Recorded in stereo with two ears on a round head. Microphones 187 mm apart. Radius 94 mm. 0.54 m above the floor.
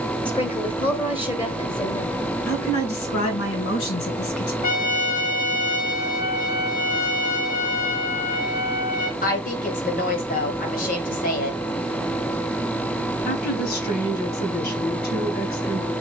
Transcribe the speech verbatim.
Sprinkle with pulverized sugar and cinnamon. How can I describe my emotions at this kitchen? I think it's the noise, though. I'm ashamed to say it. After this strange exhibition, the two ex-emperors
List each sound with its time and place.
0.2 s a woman speaking: 25° left (ahead or behind), 1.9 m
2.5 s a woman speaking: 75° left (ahead or behind), 4.5 m
4.6 s a trumpet: 45° left (ahead or behind), 1.7 m
9.2 s a woman speaking: 45° left (ahead or behind), 3.5 m
13.2 s a woman speaking: 45° left (ahead or behind), 3 m